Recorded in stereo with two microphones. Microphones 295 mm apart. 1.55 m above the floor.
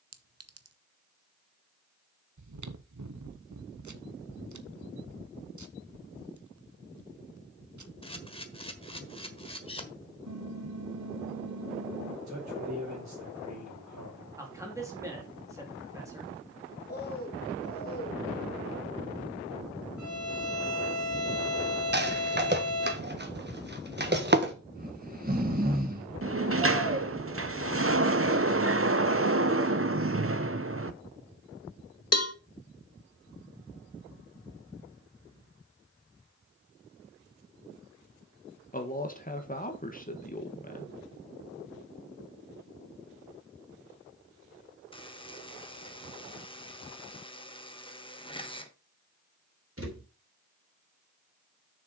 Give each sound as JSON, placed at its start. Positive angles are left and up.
{"t": 0.1, "sound": "a clink", "side_deg": -55, "distance_m": 0.7}
{"t": 2.4, "sound": "chewing", "side_deg": -75, "distance_m": 0.9}
{"t": 8.0, "sound": "a camera shutter", "side_deg": 20, "distance_m": 1.3}
{"t": 10.3, "sound": "typing on a keyboard", "side_deg": -80, "distance_m": 1.2}
{"t": 12.3, "sound": "a man speaking", "side_deg": -80, "distance_m": 3.5}
{"t": 14.4, "sound": "a man speaking", "side_deg": -10, "distance_m": 3.5}
{"t": 16.9, "sound": "a bird", "side_deg": 30, "distance_m": 2.5}
{"t": 20.0, "sound": "a violin", "side_deg": -85, "distance_m": 4.0}
{"t": 21.9, "sound": "a rattle", "side_deg": -35, "distance_m": 1.6}
{"t": 24.7, "sound": "snoring", "side_deg": -30, "distance_m": 2.5}
{"t": 26.2, "sound": "a sliding door", "side_deg": -50, "distance_m": 0.7}
{"t": 32.1, "sound": "a cowbell", "side_deg": 55, "distance_m": 0.8}
{"t": 38.7, "sound": "a man speaking", "side_deg": 30, "distance_m": 1.5}
{"t": 44.9, "sound": "a buzzer", "side_deg": 15, "distance_m": 1.1}
{"t": 49.8, "sound": "a thud", "side_deg": -50, "distance_m": 2.5}